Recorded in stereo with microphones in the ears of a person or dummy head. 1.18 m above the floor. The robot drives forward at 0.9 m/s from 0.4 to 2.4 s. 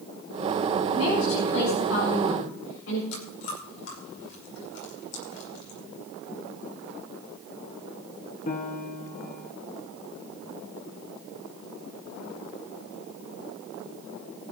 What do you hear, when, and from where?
0.9 s a woman speaking: 85° left, 7 m; by 3.0 s 80° left, 7 m
3.1 s chewing: 70° left (ahead or behind), 5.5 m
8.5 s a piano: 50° left (ahead or behind), 1.9 m